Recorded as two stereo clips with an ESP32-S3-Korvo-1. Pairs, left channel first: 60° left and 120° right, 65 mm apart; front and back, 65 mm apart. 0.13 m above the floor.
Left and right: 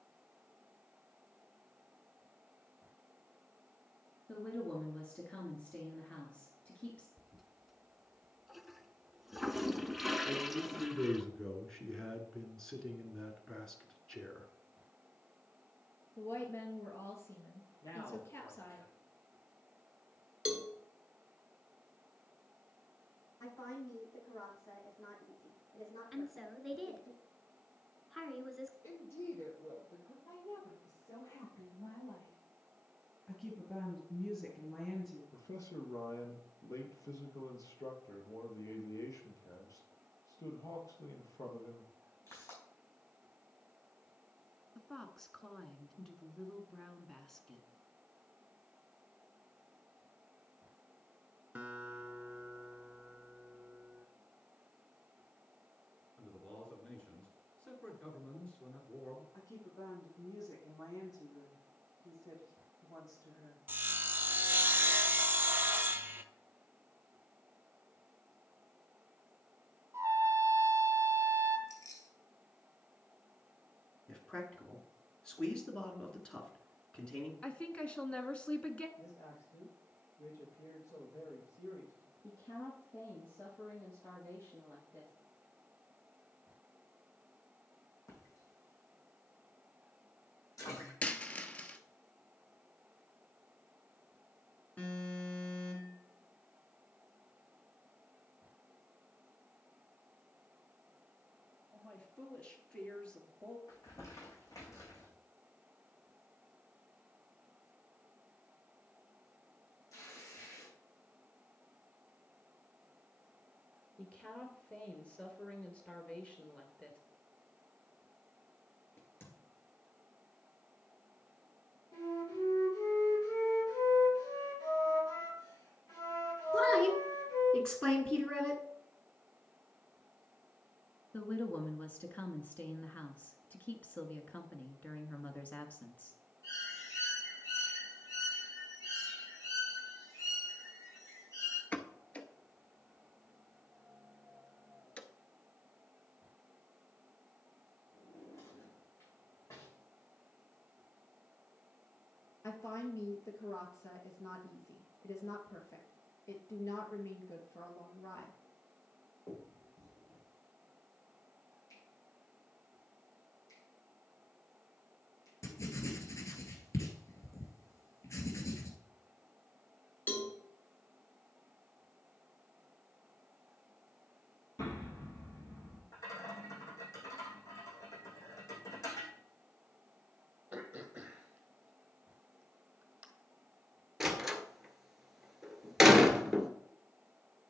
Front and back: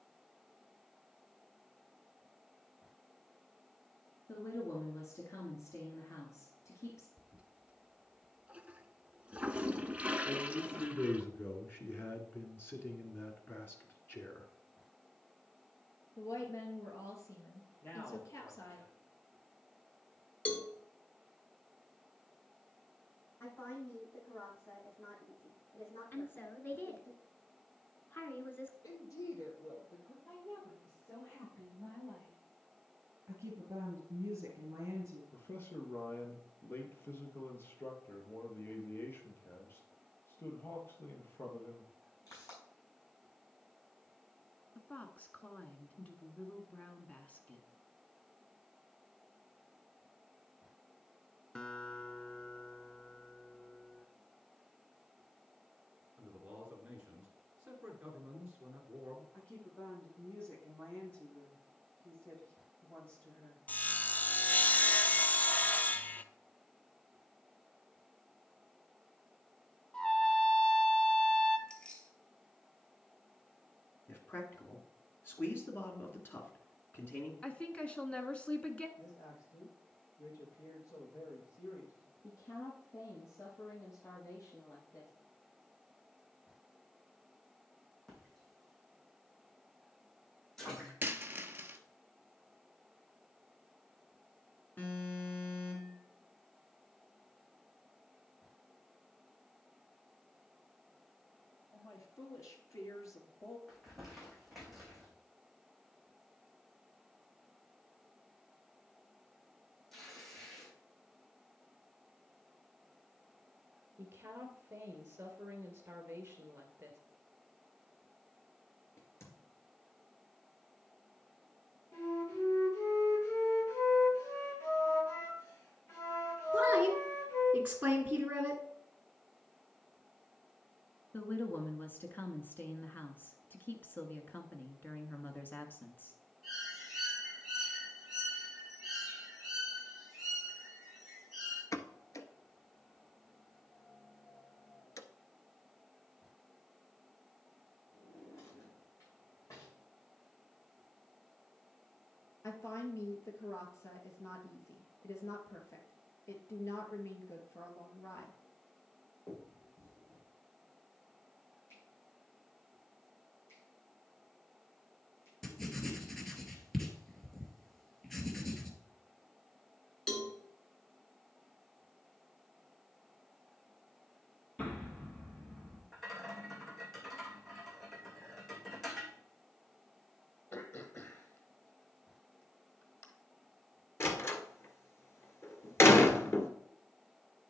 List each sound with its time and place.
4.3 s a woman speaking: straight ahead, 2.5 m
7.2 s a toilet flushing: 160° left, 0.6 m
10.2 s a man speaking: 15° right, 2.0 m
16.2 s a woman speaking: 25° left, 2.5 m
17.8 s a man speaking: 55° left, 4 m
20.4 s a cowbell: 50° right, 1.5 m
23.4 s a woman speaking: 50° left, 5.5 m
26.1 s a woman speaking: 30° right, 1.7 m
28.8 s a woman speaking: 20° left, 3 m
30.2 s a woman speaking: 65° left, 6.5 m
33.3 s a woman speaking: 150° left, 2.5 m
35.3 s a man speaking: 50° left, 2.5 m
42.3 s a pop: 20° left, 5 m
44.8 s a woman speaking: 10° right, 1.1 m
51.5 s a guitar: 75° right, 0.8 m
56.2 s a man speaking: 120° left, 1.9 m
59.3 s a woman speaking: 70° left, 5.5 m
63.7 s sawing: 65° right, 0.5 m
69.9 s a trumpet: 80° right, 0.9 m
71.7 s keys jangling: 75° left, 1.8 m
74.1 s a man speaking: 5° right, 1.9 m
77.4 s a woman speaking: 35° left, 1.1 m
79.0 s a man speaking: 25° left, 4.5 m
82.2 s a woman speaking: 30° left, 4.5 m
88.1 s a splash: 80° left, 5 m
91.0 s a dropped coin: 125° left, 0.9 m
94.8 s an alarm: 20° left, 2.5 m
101.7 s a woman speaking: 10° right, 2.5 m
103.7 s crumpling: 90° left, 4.5 m
109.9 s tearing paper: 85° left, 5.5 m
114.0 s a woman speaking: 130° left, 2.5 m
119.0 s a crack: 20° left, 2.5 m
121.9 s a flute: 50° left, 5 m
126.5 s a woman speaking: 130° left, 1.5 m
131.1 s a woman speaking: 25° left, 1.4 m
136.4 s a bird: 95° left, 4.5 m
141.7 s a pop: straight ahead, 0.8 m
147.9 s a drawer: 30° left, 5.5 m
152.4 s a woman speaking: 35° left, 2.5 m
159.3 s a finger snap: 50° left, 6 m
165.4 s writing: 85° left, 1.9 m
170.1 s a cowbell: 70° left, 1.9 m
174.6 s an explosion: 65° left, 3 m
175.9 s a rattle: 85° left, 2.5 m
180.5 s throat clearing: 55° right, 1.5 m
184.0 s a door slam: 40° right, 1.5 m